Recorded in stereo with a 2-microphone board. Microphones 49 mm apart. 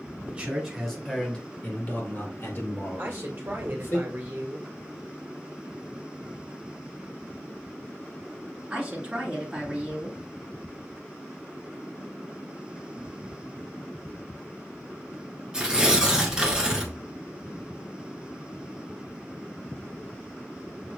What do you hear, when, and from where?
0.3 s a man speaking: 25° right (ahead or behind), 2 m; by 4.0 s 55° left (ahead or behind), 4 m
3.0 s a woman speaking: 45° right (ahead or behind), 1.8 m
8.7 s a woman speaking: 25° right (ahead or behind), 1.7 m
15.5 s tearing paper: 10° right (ahead or behind), 1.3 m